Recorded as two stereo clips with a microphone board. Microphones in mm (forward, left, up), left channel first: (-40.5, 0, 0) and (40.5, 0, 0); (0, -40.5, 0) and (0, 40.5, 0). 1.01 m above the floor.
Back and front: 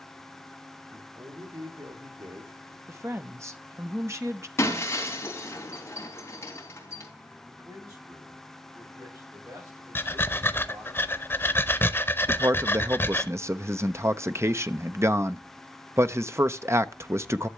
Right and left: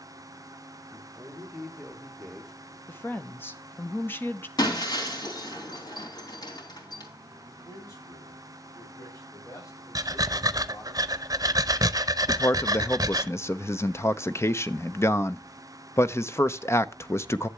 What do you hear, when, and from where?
0.9 s a man speaking: 5° left, 2 m
2.9 s a woman speaking: 35° right, 1.0 m
4.6 s breaking glass: 120° right, 3 m
7.5 s a man speaking: 40° right, 6.5 m
9.9 s breathing: 125° left, 0.6 m
12.3 s a man speaking: 45° right, 0.6 m